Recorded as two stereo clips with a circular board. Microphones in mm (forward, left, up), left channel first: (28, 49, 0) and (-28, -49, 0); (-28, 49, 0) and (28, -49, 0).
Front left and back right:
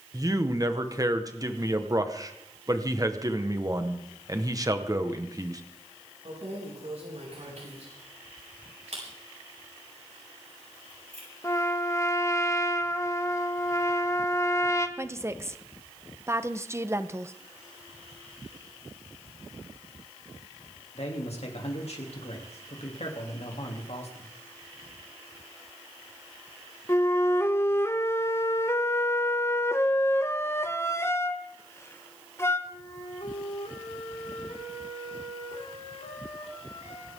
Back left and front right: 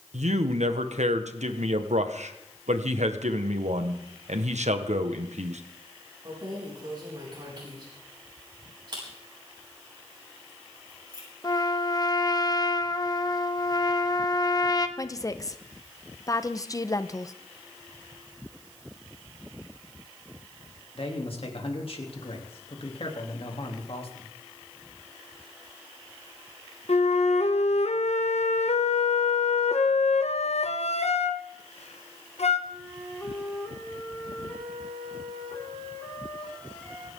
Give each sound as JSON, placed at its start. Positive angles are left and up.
{"t": 0.1, "sound": "a man speaking", "azimuth_deg": -60, "distance_m": 1.5}
{"t": 6.2, "sound": "keys jangling", "azimuth_deg": -110, "distance_m": 7.5}
{"t": 11.4, "sound": "a trumpet", "azimuth_deg": 105, "distance_m": 1.0}
{"t": 15.0, "sound": "a woman speaking", "azimuth_deg": 175, "distance_m": 0.9}
{"t": 20.9, "sound": "a man speaking", "azimuth_deg": 85, "distance_m": 3.0}
{"t": 26.9, "sound": "a flute", "azimuth_deg": 125, "distance_m": 1.2}
{"t": 32.7, "sound": "a flute", "azimuth_deg": 40, "distance_m": 5.0}